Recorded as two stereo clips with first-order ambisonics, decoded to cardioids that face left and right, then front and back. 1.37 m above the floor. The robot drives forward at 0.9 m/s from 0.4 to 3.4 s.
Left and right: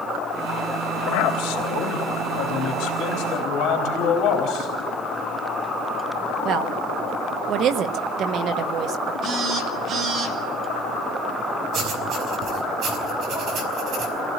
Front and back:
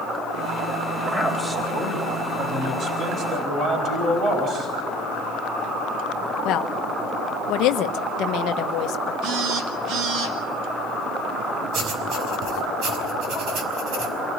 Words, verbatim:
perhaps simple, at an expense that will add to your loss. Well, what is it? Demanded a voice.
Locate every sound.
1.1 s a man speaking: 95° left, 3.5 m; by 4.7 s 125° left, 4 m
6.5 s a woman speaking: 40° right, 1.3 m
9.2 s a phone buzzing: 145° right, 2.5 m
11.7 s writing: 140° right, 5 m